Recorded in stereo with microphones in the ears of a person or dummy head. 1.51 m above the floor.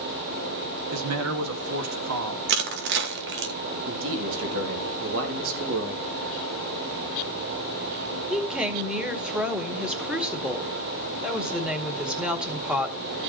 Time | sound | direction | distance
0.9 | a man speaking | 75° right (ahead or behind) | 1.8 m
2.5 | crushing | 65° right (ahead or behind) | 2.0 m
3.9 | a man speaking | 80° right | 2.5 m
8.3 | a woman speaking | 10° right (ahead or behind) | 2 m